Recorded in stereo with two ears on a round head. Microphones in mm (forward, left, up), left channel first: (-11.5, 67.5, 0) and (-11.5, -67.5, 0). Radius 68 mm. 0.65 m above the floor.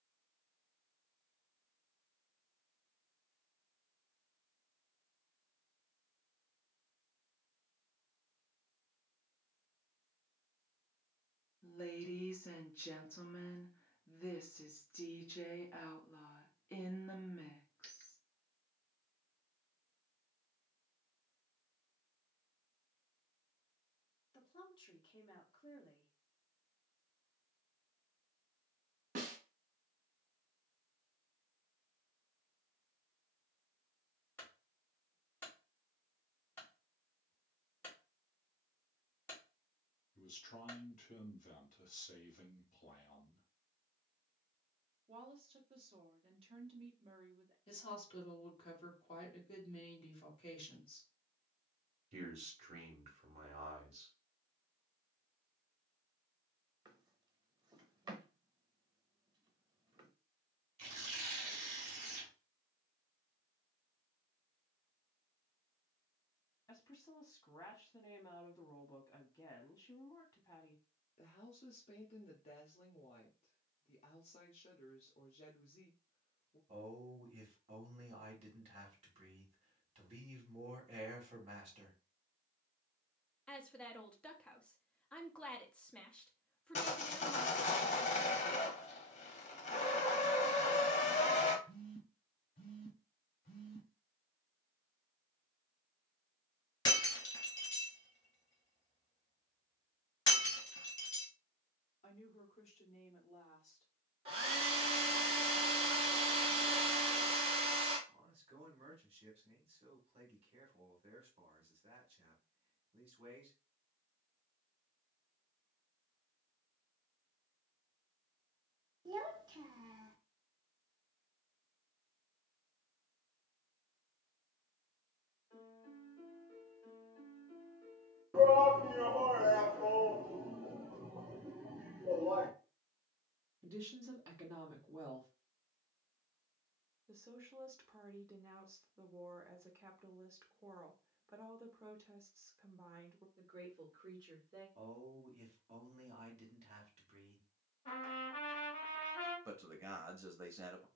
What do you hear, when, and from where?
11.6 s a woman speaking: 15° left (ahead or behind), 0.7 m
17.8 s a dropped coin: 55° right (ahead or behind), 1.3 m
24.3 s a woman speaking: 30° left (ahead or behind), 1.2 m
29.1 s a snare drum: 55° right (ahead or behind), 0.9 m
34.4 s a clunk: 15° left (ahead or behind), 1.8 m
40.1 s a man speaking: 55° left (ahead or behind), 1.6 m
45.1 s a woman speaking: 40° right (ahead or behind), 1.1 m
47.7 s a woman speaking: 35° left (ahead or behind), 1.8 m
52.1 s a man speaking: 50° right (ahead or behind), 1.7 m
56.9 s a drawer: 25° right (ahead or behind), 0.7 m
60.8 s tearing paper: 55° right (ahead or behind), 1.3 m
66.7 s a woman speaking: 20° left (ahead or behind), 0.9 m
71.2 s a woman speaking: 45° left (ahead or behind), 0.7 m
76.7 s a man speaking: 45° right (ahead or behind), 1.9 m
83.5 s a woman speaking: 5° left (ahead or behind), 0.7 m
86.8 s sawing: 45° left (ahead or behind), 0.6 m
91.7 s a phone buzzing: 60° left (ahead or behind), 1.6 m
96.8 s breaking glass: 30° left (ahead or behind), 2 m
102.0 s a woman speaking: 50° left (ahead or behind), 1.5 m
104.2 s a hair dryer: 40° right (ahead or behind), 1.2 m
108.1 s a man speaking: 40° right (ahead or behind), 1.5 m
119.0 s a child speaking: 30° right (ahead or behind), 0.7 m
125.5 s a piano: 35° left (ahead or behind), 1.9 m
128.3 s a shout: 10° right (ahead or behind), 1.3 m
133.6 s a woman speaking: 20° right (ahead or behind), 1.3 m
137.1 s a woman speaking: 15° right (ahead or behind), 0.6 m
143.4 s a woman speaking: 35° right (ahead or behind), 1.5 m
144.8 s a man speaking: 45° right (ahead or behind), 1.4 m
147.8 s a trumpet: 40° left (ahead or behind), 1.8 m
149.4 s a man speaking: 15° right (ahead or behind), 0.8 m